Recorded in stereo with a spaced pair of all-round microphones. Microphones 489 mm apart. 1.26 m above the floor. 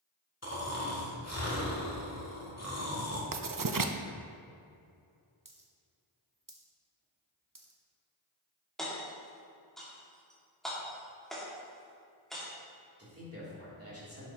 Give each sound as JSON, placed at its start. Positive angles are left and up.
{"t": 0.4, "sound": "snoring", "side_deg": 30, "distance_m": 1.8}
{"t": 3.3, "sound": "writing", "side_deg": -45, "distance_m": 0.5}
{"t": 5.5, "sound": "a dropped coin", "side_deg": -40, "distance_m": 1.1}
{"t": 8.8, "sound": "hammering", "side_deg": 0, "distance_m": 2.0}
{"t": 13.0, "sound": "a man speaking", "side_deg": -30, "distance_m": 3.0}